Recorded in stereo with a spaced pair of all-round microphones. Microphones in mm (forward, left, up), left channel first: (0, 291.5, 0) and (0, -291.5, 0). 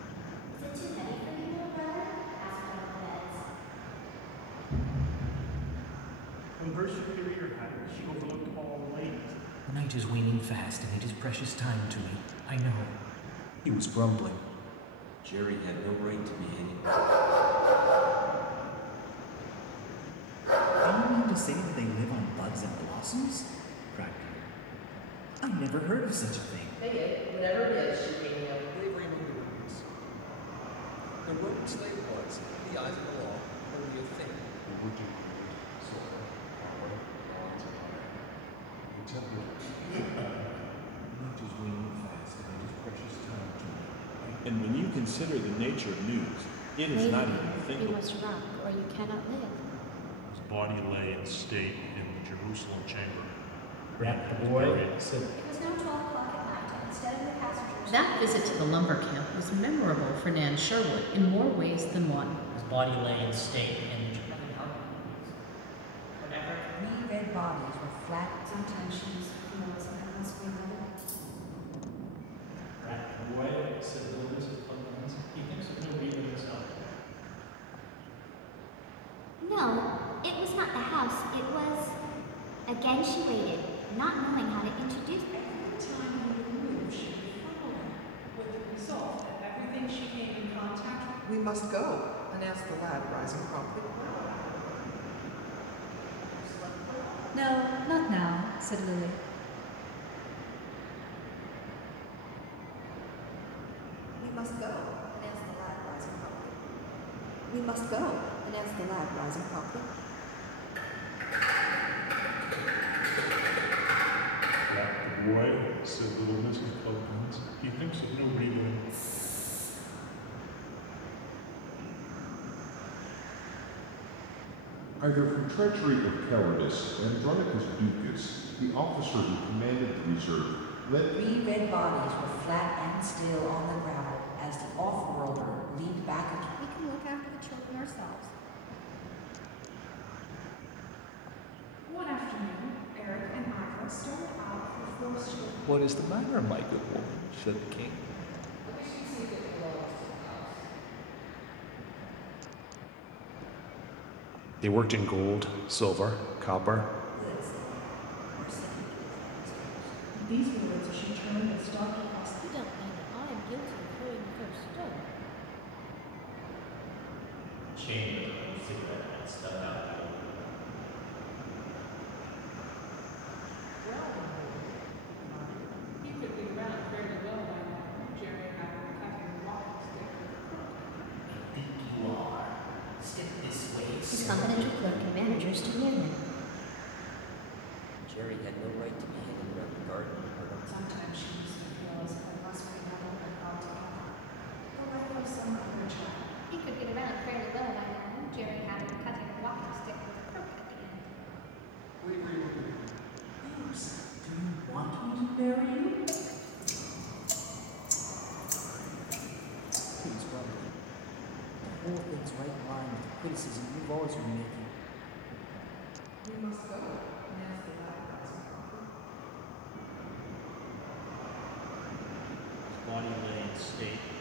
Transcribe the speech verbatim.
When her superior had it, she overlooked all ladies. Night is waning fast, and it is precious time to me. I know. He was grumbling. Jerry had no right to be hanging. Do you mean to say that they live on buds and blossoms? Cried Peter. I never heard of such a thing. They did. Whatever it is, she gave me up. They were among the ruins. The Roman slave was, in the eyes of the law, only a thing. The wood you create, soil, power, bonds, and honor. You tell me night is waning fast, and it is precious time to me. And when you consider the nature of news, it is Maybe not even thinkable. You must rock, or you cannot live. His body lay in state in the Jerusalem chamber. Wrap the boy. It was now twelve o'clock at night, and instead of the passengers... That visit to the lumber camp was memorable for Nan Sherwood in more ways than one. His body lay in state in the Jerusalem Whatever. Three red bodies were flat. Sometimes she's feels like it must be another. Wrap the boy, said the Elizabeth Clemens. He thinks of no reason himself. No, it was not the house. It was... Again she waited, not knowing how to introduce her. Every time in the room she would follow her, with the result that everything she came in contact with... We must go, announced the lad, rising promptly. No, not now, said Lily. We must go, announced the lad, rising promptly. We must go, announced the lad, rising promptly. Boy, said little Missus Plumpkins, he thinks of no reason. Either from treachery or cowardice, Andronicus Ducas, the officer who commanded the reserve, led... Three red bodies were flat and still on the gravel as the off-worlder leaned back and... We can look after the children ourselves. One afternoon, Eric and Ivor started out for the forest. What is the matter, my good woman? Said the king. I wish you'd see that belongs to the house. They worked in gold, silver, copper. These words as she turned and stalked across the... You don't mean that I am guilty of throwing the first stone. Chamber and cigarette and stuck out. His confidential clerk and manager stood near him. Jerry had no right to be hanging around the garden. Sometimes she used to feel as if it must be another and altogether. The life of some other child. He could get around fairly well by now. Jerry had him cutting a walking stick with a crook at the end. Wait, wait, wait, wait. Bruce, do you want me to marry you? Please, brother. The whole thing's right in line with the criticism you've always been making. We must go and ask the lad about some property. His body lay in state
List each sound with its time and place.
0.5 s a woman speaking: 20° right (ahead or behind), 3.5 m; by 3.5 s 10° right (ahead or behind), 7.5 m
4.7 s a thud: 20° right (ahead or behind), 0.9 m
6.6 s a man speaking: 50° right (ahead or behind), 1.7 m
9.7 s a man speaking: 45° right (ahead or behind), 0.9 m
13.7 s a man speaking: 85° left, 0.7 m
15.2 s a man speaking: 40° right (ahead or behind), 1.2 m
16.8 s a dog barking: 50° right (ahead or behind), 2.5 m
20.8 s a man speaking: 15° left (ahead or behind), 0.9 m
26.8 s a woman speaking: 70° right (ahead or behind), 1.8 m
28.7 s a man speaking: 65° left (ahead or behind), 0.9 m
34.7 s a man speaking: 50° left (ahead or behind), 0.7 m
39.6 s laughter: 80° right, 3 m
41.1 s a man speaking: 5° right (ahead or behind), 0.6 m
44.5 s a man speaking: 10° right (ahead or behind), 0.8 m
46.9 s a woman speaking: 50° right (ahead or behind), 0.8 m
50.3 s a man speaking: 45° right (ahead or behind), 0.6 m
54.0 s a man speaking: 75° left (ahead or behind), 1.0 m
55.4 s a woman speaking: 70° right (ahead or behind), 2 m
57.9 s a woman speaking: 20° right (ahead or behind), 0.8 m
62.5 s a man speaking: 65° right (ahead or behind), 1.1 m
64.3 s a man speaking: 20° right (ahead or behind), 3 m
66.8 s a woman speaking: 20° right (ahead or behind), 0.7 m
68.5 s a woman speaking: 10° right (ahead or behind), 3.5 m
71.0 s scissors: 20° left (ahead or behind), 1.4 m
72.8 s a man speaking: 50° right (ahead or behind), 3.5 m
79.4 s a woman speaking: 30° right (ahead or behind), 0.9 m
85.3 s a woman speaking: 55° right (ahead or behind), 3.5 m
91.2 s a woman speaking: 50° right (ahead or behind), 0.8 m
93.9 s a woman speaking: 65° right (ahead or behind), 2 m
97.3 s a woman speaking: 15° right (ahead or behind), 0.9 m
104.2 s a woman speaking: 55° left (ahead or behind), 1.1 m
107.5 s a woman speaking: 10° right (ahead or behind), 0.5 m
110.8 s typing on a keyboard: 55° right (ahead or behind), 4 m
114.7 s a man speaking: 50° left (ahead or behind), 0.9 m
118.9 s a hiss: 65° right (ahead or behind), 3 m
125.0 s a man speaking: 40° right (ahead or behind), 0.7 m
131.1 s a woman speaking: 65° right (ahead or behind), 1.7 m
136.6 s a woman speaking: 15° left (ahead or behind), 0.7 m
141.9 s a woman speaking: centre (ahead or behind), 3.5 m
145.7 s a man speaking: 70° left (ahead or behind), 0.6 m
148.6 s a man speaking: 65° right (ahead or behind), 1.6 m
154.6 s a man speaking: centre (ahead or behind), 0.5 m
157.2 s a woman speaking: 80° right, 1.4 m
160.1 s a woman speaking: 25° right (ahead or behind), 3.5 m
162.4 s a woman speaking: 10° right (ahead or behind), 0.7 m
167.8 s a man speaking: 85° right, 3.5 m
173.8 s a woman speaking: 40° right (ahead or behind), 0.7 m
176.0 s a woman speaking: 5° left (ahead or behind), 3.5 m
181.3 s a man speaking: 80° right, 3 m
184.1 s a woman speaking: 55° right (ahead or behind), 1.0 m
188.1 s a man speaking: 70° right (ahead or behind), 1.0 m
190.7 s a woman speaking: 80° right, 3.5 m
196.5 s a woman speaking: 60° right (ahead or behind), 2.0 m
202.0 s a man speaking: 50° right (ahead or behind), 3 m
203.4 s a woman speaking: 30° right (ahead or behind), 3.5 m
206.1 s dripping: 20° left (ahead or behind), 0.6 m
210.0 s a man speaking: 5° left (ahead or behind), 0.9 m
216.2 s a woman speaking: 15° right (ahead or behind), 1.3 m
222.7 s a man speaking: 20° right (ahead or behind), 1.2 m